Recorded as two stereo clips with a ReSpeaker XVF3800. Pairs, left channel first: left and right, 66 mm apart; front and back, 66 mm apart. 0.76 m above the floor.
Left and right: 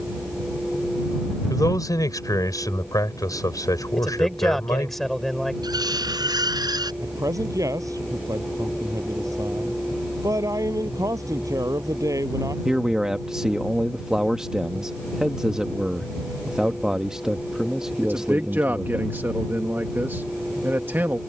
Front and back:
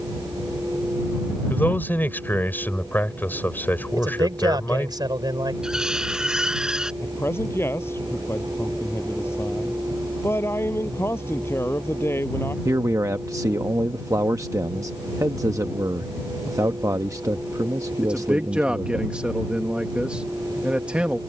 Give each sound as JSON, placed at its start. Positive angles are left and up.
{"t": 1.5, "sound": "a man speaking", "azimuth_deg": 65}
{"t": 4.0, "sound": "a man speaking", "azimuth_deg": 175}
{"t": 5.6, "sound": "cutlery clinking", "azimuth_deg": -100}
{"t": 7.0, "sound": "a man speaking", "azimuth_deg": -55}
{"t": 12.7, "sound": "a man speaking", "azimuth_deg": -165}
{"t": 18.0, "sound": "a man speaking", "azimuth_deg": -115}